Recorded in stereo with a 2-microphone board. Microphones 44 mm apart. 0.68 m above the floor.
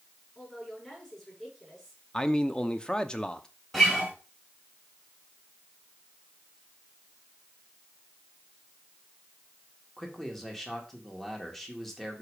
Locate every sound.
0.3 s a man speaking: 15° left (ahead or behind), 7 m
2.1 s a man speaking: 20° left (ahead or behind), 0.8 m
3.7 s a guitar: 10° left (ahead or behind), 5.5 m
10.0 s a man speaking: 5° left (ahead or behind), 2 m